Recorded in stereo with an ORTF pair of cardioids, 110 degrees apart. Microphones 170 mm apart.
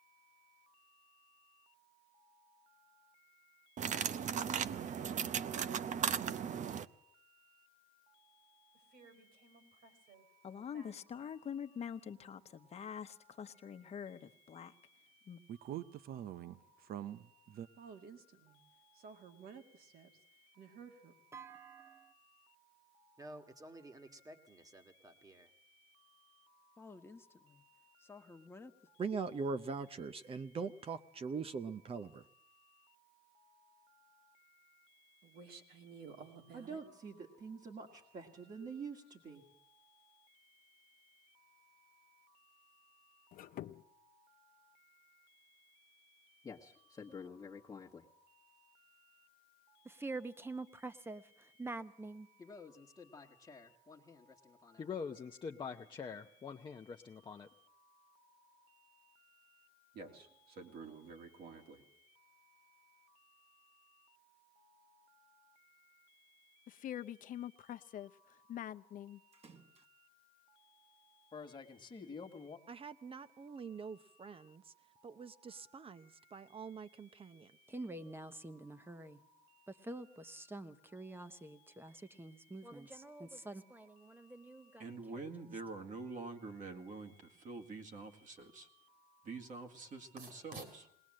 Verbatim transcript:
Along the star-glimmered mountaintops, a vast, clustering herd of black. We quote the following from the... Followed instantly, saw her run up the steps, and heard her... No, it's only the unexpectedness of it, thought Pierre. Followed instantly, saw her run up the... Bring out your vouchers, and don't talk Jerusalem palaver. I wish I knew all about it. I don't see that things are much better than they used to be. Yes, said Bruno very quietly. The fear became oppressive, maddening. He rose and stood by her chair, one hand resting upon it. He rose and stood by her chair, one hand resting upon it. Yes, said Bruno very quietly. The fear became oppressive, maddening. As far as I can see, the open wall... I had not only no friends, but was despised by all my companions. Kinraid now seemed in a hurry, but Philip was stung with curiosity to ascertain his movements. Well, the general and was sudden... explaining one of the new gun And when there are no longer men willing to fill these offices, these offices themselves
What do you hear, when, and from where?
3.8 s cutlery clinking: 45° right, 0.7 m
8.7 s a woman speaking: 70° right, 5.5 m
10.4 s a woman speaking: 40° left, 1.2 m
15.5 s a man speaking: 60° right, 0.7 m
17.8 s a woman speaking: 65° right, 2.5 m
21.3 s a clunk: 15° right, 0.9 m
23.2 s a man speaking: 20° right, 1.7 m
26.8 s a woman speaking: 15° left, 1.4 m
29.0 s a man speaking: 35° right, 0.7 m
35.2 s a woman speaking: 70° right, 3 m
36.5 s a woman speaking: 45° right, 2 m
43.3 s a squeak: 60° left, 0.7 m
46.4 s a man speaking: 25° left, 1.3 m
49.9 s a woman speaking: 15° right, 1.0 m
52.4 s a man speaking: 25° left, 1.4 m
54.8 s a man speaking: 30° left, 0.8 m
59.9 s a man speaking: 70° right, 3 m
66.7 s a woman speaking: 55° left, 0.7 m
69.3 s a splash: 35° right, 1.5 m
71.3 s a man speaking: 30° left, 1.8 m
72.7 s a woman speaking: 35° right, 0.9 m
77.7 s a woman speaking: 15° right, 1.2 m
82.6 s a woman speaking: 10° right, 1.7 m
84.8 s a man speaking: 50° right, 2 m
90.2 s writing: 65° right, 5 m